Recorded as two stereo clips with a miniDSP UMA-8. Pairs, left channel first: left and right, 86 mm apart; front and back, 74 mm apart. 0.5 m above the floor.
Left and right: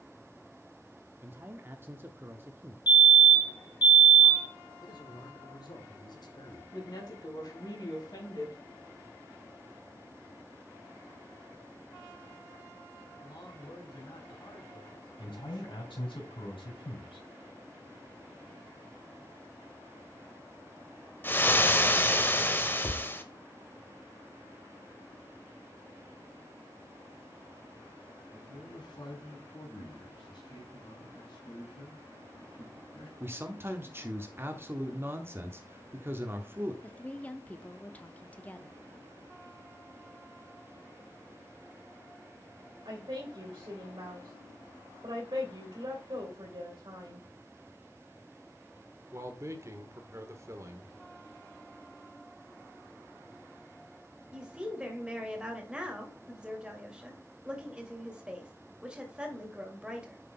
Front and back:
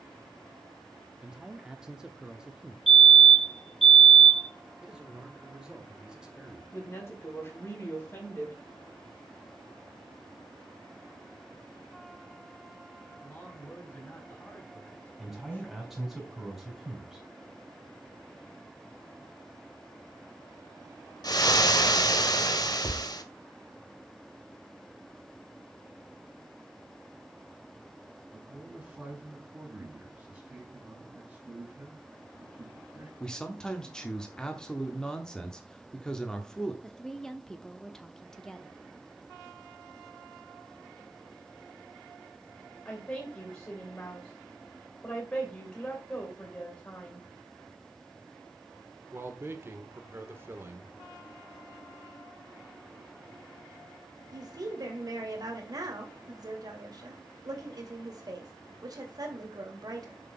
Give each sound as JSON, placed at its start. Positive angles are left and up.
{"t": 1.2, "sound": "a man speaking", "azimuth_deg": -110, "distance_m": 0.7}
{"t": 2.9, "sound": "a fire alarm", "azimuth_deg": 90, "distance_m": 3.5}
{"t": 4.8, "sound": "a man speaking", "azimuth_deg": 105, "distance_m": 2.0}
{"t": 6.7, "sound": "a woman speaking", "azimuth_deg": 55, "distance_m": 3.5}
{"t": 13.2, "sound": "a man speaking", "azimuth_deg": 60, "distance_m": 3.5}
{"t": 15.2, "sound": "a man speaking", "azimuth_deg": 95, "distance_m": 4.0}
{"t": 21.2, "sound": "frying", "azimuth_deg": 25, "distance_m": 0.8}
{"t": 22.8, "sound": "a thud", "azimuth_deg": 65, "distance_m": 0.7}
{"t": 28.3, "sound": "a man speaking", "azimuth_deg": 115, "distance_m": 4.5}
{"t": 33.2, "sound": "a man speaking", "azimuth_deg": -70, "distance_m": 1.0}
{"t": 36.8, "sound": "a woman speaking", "azimuth_deg": 70, "distance_m": 0.8}
{"t": 42.9, "sound": "a woman speaking", "azimuth_deg": -65, "distance_m": 2.5}
{"t": 49.1, "sound": "a man speaking", "azimuth_deg": -135, "distance_m": 1.2}
{"t": 54.3, "sound": "a woman speaking", "azimuth_deg": -170, "distance_m": 2.0}